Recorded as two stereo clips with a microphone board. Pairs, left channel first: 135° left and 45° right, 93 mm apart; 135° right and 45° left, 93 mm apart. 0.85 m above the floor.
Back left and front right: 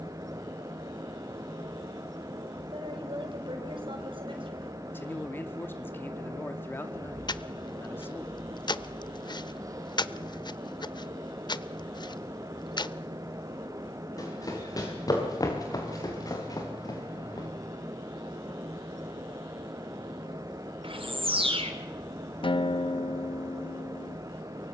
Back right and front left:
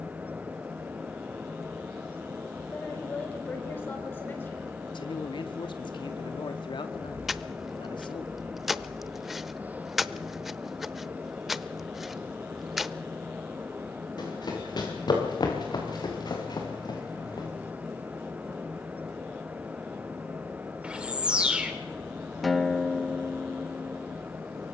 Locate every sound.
2.7 s a woman speaking: 70° right, 5.5 m
4.8 s a man speaking: 160° right, 2 m
7.3 s breathing: 130° left, 0.7 m
14.2 s running footsteps: 175° right, 7 m; by 17.5 s straight behind, 4 m
20.8 s a bird: 35° right, 2.5 m
22.4 s a guitar: 135° left, 0.8 m